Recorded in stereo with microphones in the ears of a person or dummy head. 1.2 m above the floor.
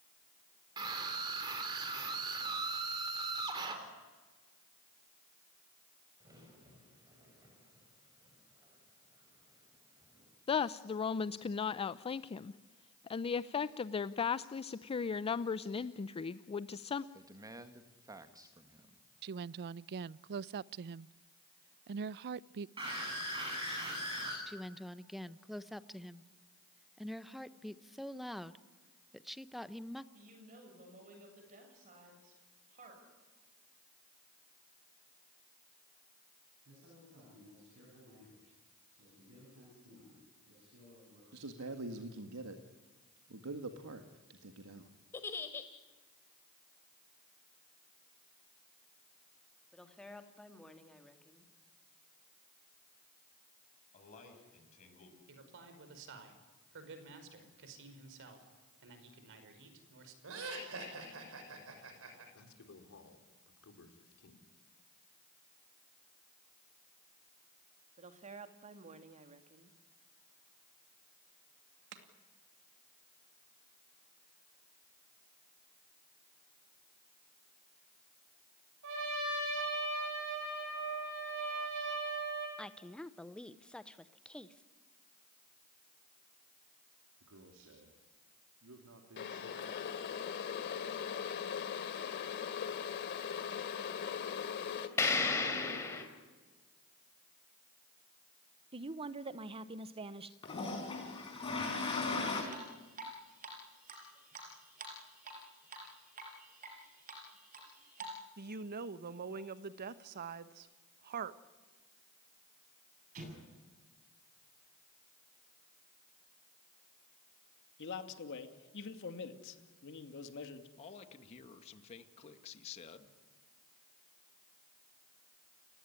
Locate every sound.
0.8 s a scream: 25° right (ahead or behind), 5 m
6.2 s a crack: 15° right (ahead or behind), 6.5 m
10.5 s a woman speaking: 35° left (ahead or behind), 0.5 m
17.1 s a man speaking: 15° right (ahead or behind), 1.8 m
19.2 s a woman speaking: 60° right (ahead or behind), 0.5 m
22.8 s a scream: 20° right (ahead or behind), 10 m
24.5 s a woman speaking: centre (ahead or behind), 0.9 m
30.1 s a woman speaking: 45° right (ahead or behind), 6.5 m
36.6 s a man speaking: 55° right (ahead or behind), 9.5 m
41.3 s a man speaking: 70° right (ahead or behind), 1.8 m
45.1 s a giggle: 15° left (ahead or behind), 1.2 m
49.7 s a woman speaking: 10° left (ahead or behind), 2.5 m
53.9 s a man speaking: 40° left (ahead or behind), 8 m
55.3 s a man speaking: 70° right (ahead or behind), 5 m
60.2 s laughter: 65° right (ahead or behind), 6.5 m
62.4 s a man speaking: 80° left, 4 m
68.0 s a woman speaking: 30° right (ahead or behind), 2 m
71.9 s chopping: 65° right (ahead or behind), 2.5 m
78.8 s a trumpet: 65° right (ahead or behind), 6.5 m
82.6 s a woman speaking: 10° left (ahead or behind), 0.9 m
87.2 s a man speaking: 65° right (ahead or behind), 3 m
89.2 s boiling: 55° left (ahead or behind), 1.9 m
95.0 s an explosion: 10° left (ahead or behind), 4 m
98.7 s a woman speaking: 25° right (ahead or behind), 1.0 m
100.4 s a toilet flushing: 35° left (ahead or behind), 5 m
102.5 s dripping: 40° right (ahead or behind), 4.5 m
108.4 s a woman speaking: 45° right (ahead or behind), 1.1 m
113.2 s an explosion: 50° right (ahead or behind), 8 m
117.8 s a man speaking: 60° left (ahead or behind), 2.5 m
120.8 s a man speaking: 35° left (ahead or behind), 2 m